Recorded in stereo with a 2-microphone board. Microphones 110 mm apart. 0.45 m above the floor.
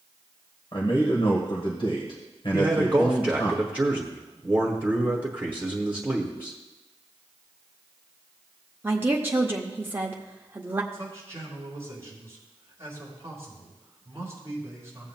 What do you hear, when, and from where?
0.7 s a man speaking: 50° left (ahead or behind), 1.4 m
2.5 s a man speaking: 20° right (ahead or behind), 1.1 m
8.8 s a woman speaking: 20° right (ahead or behind), 0.7 m
10.9 s a man speaking: 25° right (ahead or behind), 4 m